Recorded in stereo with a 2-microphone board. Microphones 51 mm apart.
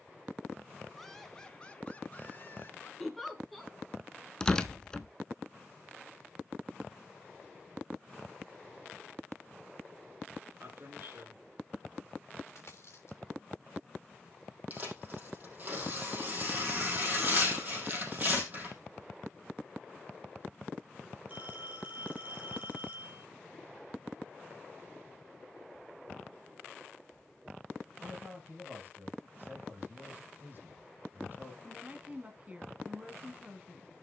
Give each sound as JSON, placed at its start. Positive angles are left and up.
{"t": 0.9, "sound": "laughter", "side_deg": 5, "distance_m": 1.1}
{"t": 3.0, "sound": "a giggle", "side_deg": 0, "distance_m": 1.7}
{"t": 4.4, "sound": "tearing paper", "side_deg": 15, "distance_m": 0.6}
{"t": 10.6, "sound": "a man speaking", "side_deg": -50, "distance_m": 1.9}
{"t": 12.5, "sound": "a dropped coin", "side_deg": 60, "distance_m": 1.9}
{"t": 14.7, "sound": "tearing paper", "side_deg": -35, "distance_m": 4.0}
{"t": 21.3, "sound": "a phone ringing", "side_deg": -35, "distance_m": 2.5}
{"t": 28.0, "sound": "a man speaking", "side_deg": -40, "distance_m": 5.5}
{"t": 31.6, "sound": "a woman speaking", "side_deg": -25, "distance_m": 1.2}